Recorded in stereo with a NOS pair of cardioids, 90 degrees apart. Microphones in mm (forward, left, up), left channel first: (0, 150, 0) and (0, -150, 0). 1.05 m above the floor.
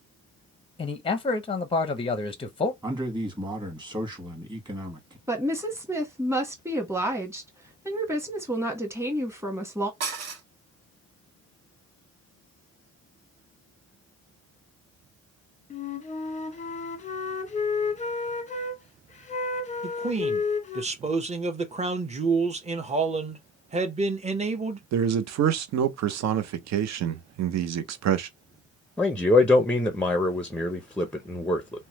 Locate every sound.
0.8 s a man speaking: 20° left, 0.6 m
2.8 s a man speaking: 15° right, 1.5 m
5.3 s a woman speaking: 10° right, 1.2 m
10.0 s dishes clattering: 60° right, 1.1 m
15.7 s a flute: 25° left, 0.6 m
19.8 s a man speaking: 20° right, 0.8 m
24.9 s a man speaking: 60° right, 0.7 m
29.0 s a man speaking: 5° left, 0.5 m